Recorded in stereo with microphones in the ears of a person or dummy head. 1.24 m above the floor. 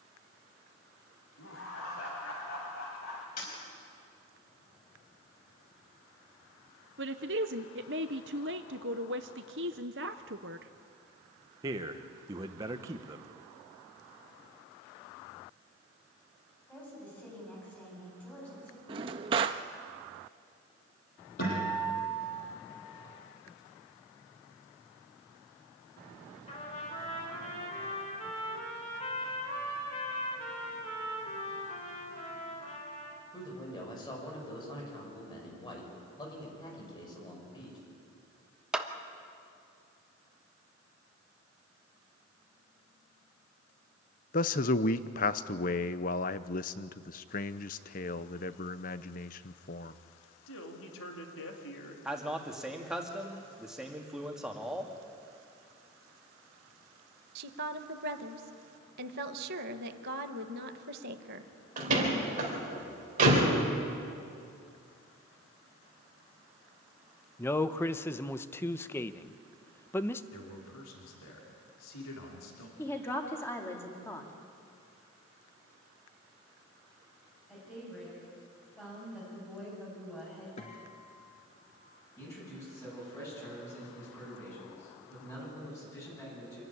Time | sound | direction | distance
1.4 | laughter | 85° left | 2.5 m
3.4 | a dropped coin | 50° left (ahead or behind) | 4 m
7.0 | a woman speaking | 45° right (ahead or behind) | 0.6 m
11.6 | a man speaking | 20° right (ahead or behind) | 1.0 m
16.7 | a woman speaking | 10° left (ahead or behind) | 9.5 m
18.9 | a drawer | 30° right (ahead or behind) | 0.6 m
21.4 | a guitar | 55° left (ahead or behind) | 7 m
26.5 | a trumpet | 40° left (ahead or behind) | 4 m
33.3 | a man speaking | 25° left (ahead or behind) | 6.5 m
38.7 | a clap | 5° right (ahead or behind) | 1.1 m
44.3 | a man speaking | 35° left (ahead or behind) | 0.6 m
50.5 | a man speaking | 80° left | 2.5 m
52.0 | a man speaking | 5° right (ahead or behind) | 1.8 m
57.4 | a woman speaking | 55° right (ahead or behind) | 1.1 m
61.8 | a door slam | 45° right (ahead or behind) | 4 m
67.4 | a man speaking | 15° left (ahead or behind) | 0.7 m
70.3 | a man speaking | 85° left | 2.5 m
72.8 | a woman speaking | 10° left (ahead or behind) | 2 m
77.5 | a woman speaking | 10° left (ahead or behind) | 7.5 m
80.6 | a guitar | 35° left (ahead or behind) | 3 m
82.2 | a man speaking | 20° left (ahead or behind) | 10 m